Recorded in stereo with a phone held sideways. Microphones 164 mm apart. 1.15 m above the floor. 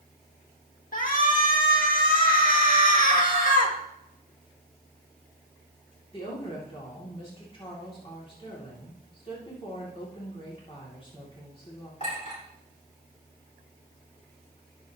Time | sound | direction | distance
0.9 | a shout | 55° left (ahead or behind) | 2 m
6.1 | a woman speaking | 30° left (ahead or behind) | 2.5 m
12.0 | a clink | 45° left (ahead or behind) | 6.5 m